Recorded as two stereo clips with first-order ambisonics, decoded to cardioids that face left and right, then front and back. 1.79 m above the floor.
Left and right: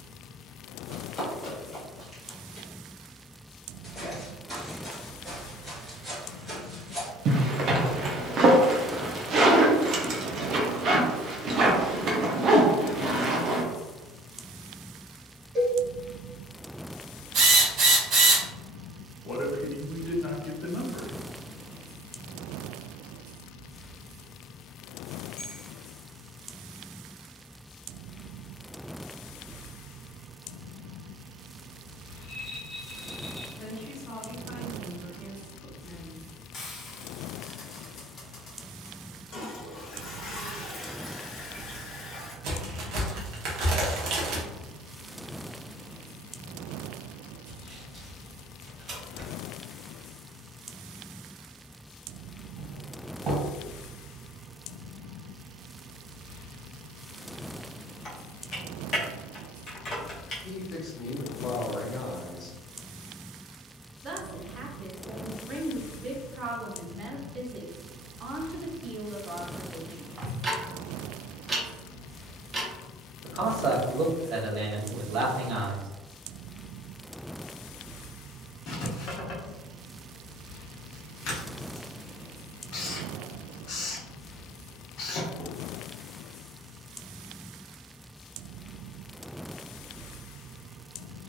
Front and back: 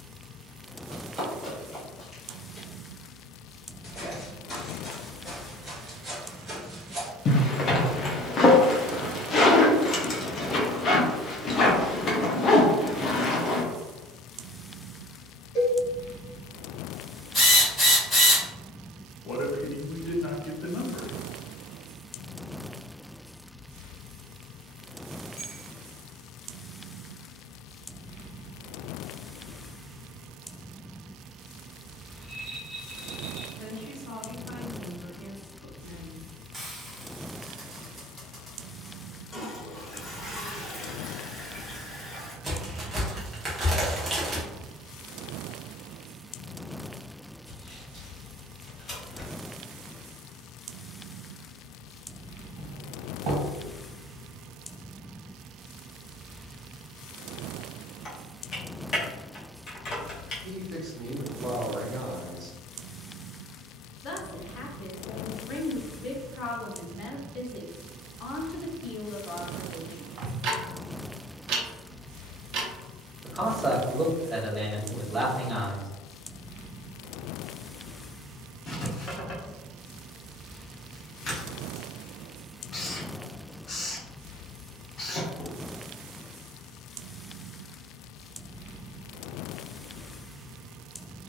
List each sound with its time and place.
0.9 s running footsteps: 150° left, 1.9 m; by 2.7 s 70° left, 1.9 m
3.8 s footsteps: 5° right, 2.0 m; by 7.1 s 165° right, 1.8 m
7.2 s a zipper: 50° right, 0.6 m
15.6 s a cowbell: 80° right, 1.3 m
17.3 s a drill: 70° right, 1.8 m
19.2 s a man speaking: 35° left, 1.2 m
25.4 s a bell: 60° left, 1.0 m
32.1 s a rattle: 20° right, 1.6 m
33.6 s a woman speaking: 30° left, 1.4 m
36.5 s frying: 105° left, 0.9 m
39.3 s a toilet flushing: 80° left, 1.5 m
42.4 s a crack: 105° right, 0.8 m
47.5 s sawing: 55° right, 1.2 m
52.6 s a doorbell: 150° right, 1.6 m
58.0 s typing on a keyboard: 35° left, 0.9 m
60.4 s a man speaking: 135° left, 0.9 m
64.0 s a woman speaking: 35° right, 0.6 m
70.2 s ticking: 160° right, 0.6 m
73.2 s a man speaking: 105° right, 1.0 m
78.7 s writing: 60° left, 0.9 m
85.4 s dishes clattering: straight ahead, 0.8 m